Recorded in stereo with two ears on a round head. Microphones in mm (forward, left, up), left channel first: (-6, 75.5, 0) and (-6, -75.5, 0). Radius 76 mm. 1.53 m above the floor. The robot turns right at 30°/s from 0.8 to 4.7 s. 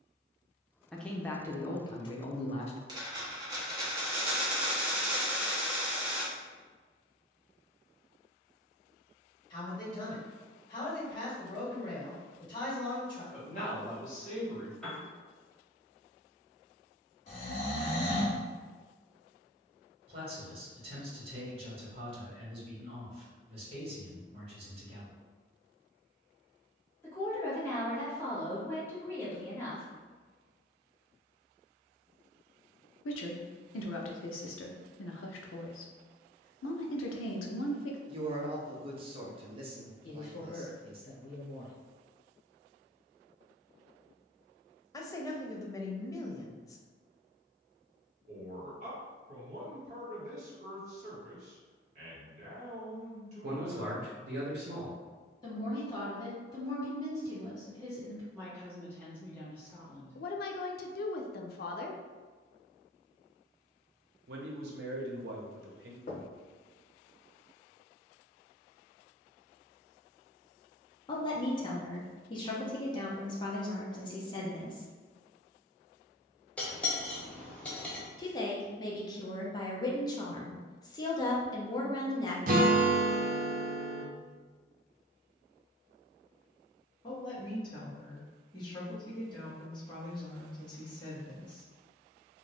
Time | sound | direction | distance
0.9 | a man speaking | 5° left | 0.5 m
2.9 | a dropped coin | 25° right (ahead or behind) | 0.9 m
9.5 | a man speaking | 25° left (ahead or behind) | 1.7 m
13.3 | a man speaking | 45° left (ahead or behind) | 1.2 m
14.8 | a piano | 5° left (ahead or behind) | 1.0 m
17.3 | snoring | 45° left (ahead or behind) | 1.0 m
20.1 | a man speaking | 35° right (ahead or behind) | 1.4 m
27.0 | a woman speaking | 15° left (ahead or behind) | 1.4 m
33.0 | a woman speaking | 85° left | 0.6 m
38.1 | a man speaking | 30° right (ahead or behind) | 0.7 m
40.0 | a man speaking | 80° left | 1.2 m
44.9 | a woman speaking | 20° left (ahead or behind) | 0.6 m
48.3 | a man speaking | 45° right (ahead or behind) | 1.5 m
53.4 | a man speaking | 60° right (ahead or behind) | 0.8 m
55.4 | a woman speaking | 25° left (ahead or behind) | 1.8 m
58.3 | a woman speaking | 10° left (ahead or behind) | 1.1 m
60.1 | a woman speaking | 60° left (ahead or behind) | 0.5 m
64.3 | a man speaking | 65° right (ahead or behind) | 0.7 m
66.1 | knocking | 50° left (ahead or behind) | 0.7 m
71.1 | a woman speaking | 30° left (ahead or behind) | 0.6 m
76.6 | cutlery clinking | 10° left (ahead or behind) | 0.6 m
78.2 | a woman speaking | 25° left (ahead or behind) | 0.6 m
82.5 | a guitar | 50° right (ahead or behind) | 0.5 m
87.0 | a woman speaking | 25° left (ahead or behind) | 1.2 m